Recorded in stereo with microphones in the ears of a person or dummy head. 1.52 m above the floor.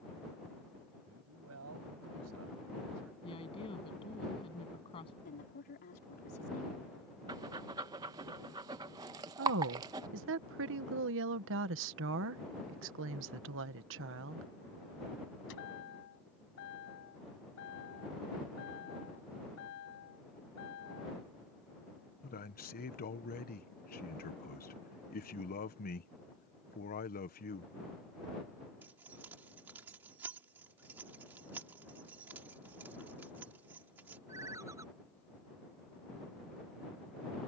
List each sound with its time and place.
1.1 s a man speaking: 80° right
3.2 s a woman speaking: 30° left (ahead or behind)
5.2 s a woman speaking: 50° left (ahead or behind)
7.3 s breathing: 20° right (ahead or behind)
9.4 s a woman speaking: 65° right (ahead or behind)
15.5 s a chime: 65° left (ahead or behind)
22.2 s a man speaking: 40° left (ahead or behind)
28.8 s keys jangling: 10° right (ahead or behind)
34.3 s a ringtone: 15° right (ahead or behind)